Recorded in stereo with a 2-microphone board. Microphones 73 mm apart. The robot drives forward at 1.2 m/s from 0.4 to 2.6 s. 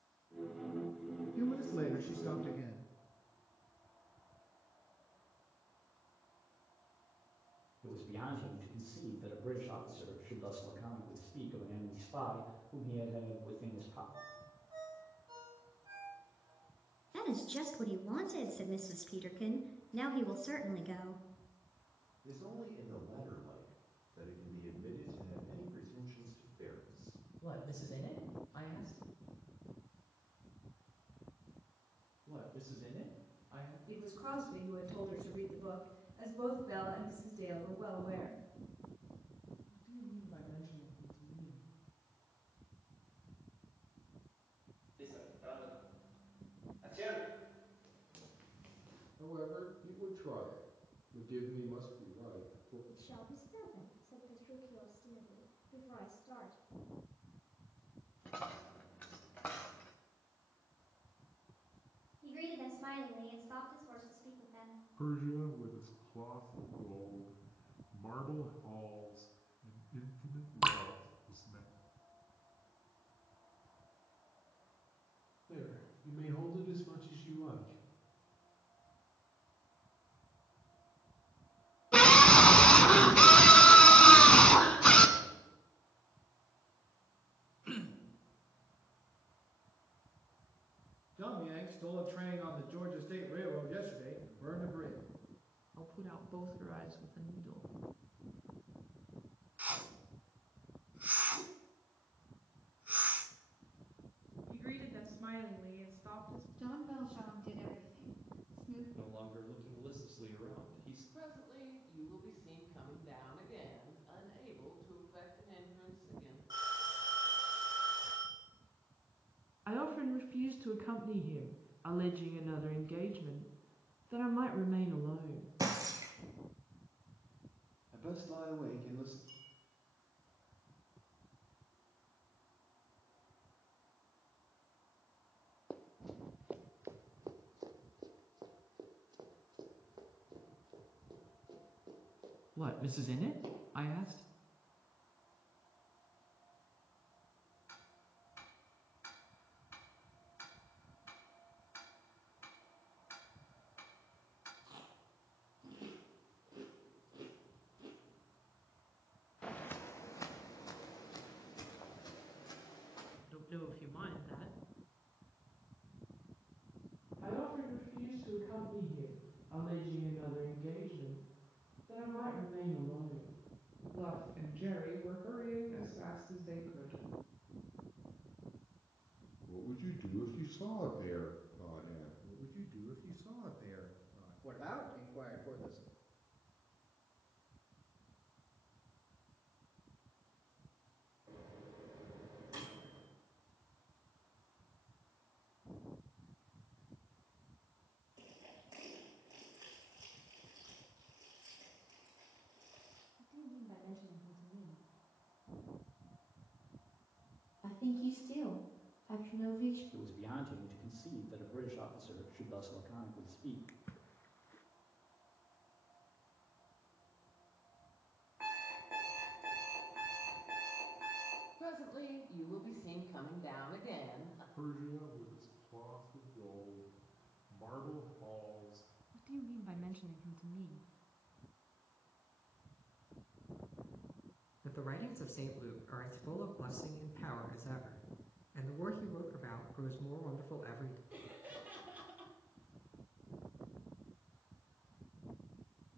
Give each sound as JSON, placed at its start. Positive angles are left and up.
{"t": 1.4, "sound": "a man speaking", "side_deg": 35, "distance_m": 1.2}
{"t": 7.8, "sound": "a man speaking", "side_deg": -20, "distance_m": 6.5}
{"t": 14.1, "sound": "a ringtone", "side_deg": -70, "distance_m": 8.5}
{"t": 17.1, "sound": "a woman speaking", "side_deg": 5, "distance_m": 2.0}
{"t": 22.2, "sound": "a man speaking", "side_deg": -70, "distance_m": 7.0}
{"t": 27.4, "sound": "a woman speaking", "side_deg": 70, "distance_m": 6.5}
{"t": 32.3, "sound": "a woman speaking", "side_deg": -45, "distance_m": 6.5}
{"t": 33.9, "sound": "a woman speaking", "side_deg": -70, "distance_m": 9.0}
{"t": 39.7, "sound": "a woman speaking", "side_deg": 55, "distance_m": 4.5}
{"t": 45.0, "sound": "running footsteps", "side_deg": -20, "distance_m": 3.0}
{"t": 49.2, "sound": "a man speaking", "side_deg": -65, "distance_m": 6.0}
{"t": 52.9, "sound": "a woman speaking", "side_deg": 60, "distance_m": 3.0}
{"t": 58.2, "sound": "a dropped coin", "side_deg": 20, "distance_m": 3.0}
{"t": 62.2, "sound": "a woman speaking", "side_deg": -35, "distance_m": 9.0}
{"t": 65.0, "sound": "a man speaking", "side_deg": 20, "distance_m": 1.7}
{"t": 70.6, "sound": "dripping", "side_deg": -10, "distance_m": 1.0}
{"t": 75.5, "sound": "a man speaking", "side_deg": 15, "distance_m": 6.0}
{"t": 81.9, "sound": "a scream", "side_deg": 15, "distance_m": 1.2}
{"t": 87.7, "sound": "throat clearing", "side_deg": 10, "distance_m": 0.9}
{"t": 91.2, "sound": "a man speaking", "side_deg": -25, "distance_m": 2.0}
{"t": 95.8, "sound": "a woman speaking", "side_deg": -15, "distance_m": 1.8}
{"t": 99.6, "sound": "a whoosh", "side_deg": -25, "distance_m": 0.7}
{"t": 104.5, "sound": "a woman speaking", "side_deg": -35, "distance_m": 2.5}
{"t": 106.6, "sound": "a woman speaking", "side_deg": -15, "distance_m": 4.0}
{"t": 109.0, "sound": "a man speaking", "side_deg": -15, "distance_m": 5.0}
{"t": 111.1, "sound": "a woman speaking", "side_deg": 5, "distance_m": 5.5}
{"t": 116.5, "sound": "a phone ringing", "side_deg": -65, "distance_m": 5.0}
{"t": 119.7, "sound": "a woman speaking", "side_deg": -25, "distance_m": 1.4}
{"t": 125.6, "sound": "breaking glass", "side_deg": -55, "distance_m": 2.0}
{"t": 127.9, "sound": "a man speaking", "side_deg": -25, "distance_m": 4.0}
{"t": 129.3, "sound": "a clink", "side_deg": -50, "distance_m": 5.0}
{"t": 135.7, "sound": "running footsteps", "side_deg": 15, "distance_m": 0.7}
{"t": 142.6, "sound": "a woman speaking", "side_deg": -20, "distance_m": 1.1}
{"t": 147.7, "sound": "ticking", "side_deg": 35, "distance_m": 1.9}
{"t": 154.7, "sound": "chewing", "side_deg": -70, "distance_m": 2.5}
{"t": 159.4, "sound": "footsteps", "side_deg": 15, "distance_m": 1.0}
{"t": 163.3, "sound": "a woman speaking", "side_deg": 20, "distance_m": 1.6}
{"t": 167.2, "sound": "a woman speaking", "side_deg": -15, "distance_m": 7.5}
{"t": 173.9, "sound": "a woman speaking", "side_deg": -20, "distance_m": 3.0}
{"t": 179.5, "sound": "a man speaking", "side_deg": 65, "distance_m": 3.0}
{"t": 182.2, "sound": "a man speaking", "side_deg": -50, "distance_m": 2.0}
{"t": 184.4, "sound": "a man speaking", "side_deg": 0, "distance_m": 5.0}
{"t": 191.3, "sound": "a microwave", "side_deg": -70, "distance_m": 7.5}
{"t": 198.2, "sound": "crushing", "side_deg": -70, "distance_m": 7.5}
{"t": 203.2, "sound": "a woman speaking", "side_deg": -65, "distance_m": 3.0}
{"t": 207.6, "sound": "a woman speaking", "side_deg": 40, "distance_m": 5.0}
{"t": 209.9, "sound": "a man speaking", "side_deg": 5, "distance_m": 5.5}
{"t": 213.7, "sound": "a splash", "side_deg": 30, "distance_m": 0.8}
{"t": 218.4, "sound": "an alarm clock", "side_deg": -25, "distance_m": 7.0}
{"t": 221.6, "sound": "a woman speaking", "side_deg": 55, "distance_m": 4.5}
{"t": 224.5, "sound": "a man speaking", "side_deg": 5, "distance_m": 4.5}
{"t": 229.1, "sound": "a woman speaking", "side_deg": -20, "distance_m": 1.1}
{"t": 234.6, "sound": "a man speaking", "side_deg": 35, "distance_m": 1.8}
{"t": 241.1, "sound": "laughter", "side_deg": -20, "distance_m": 3.5}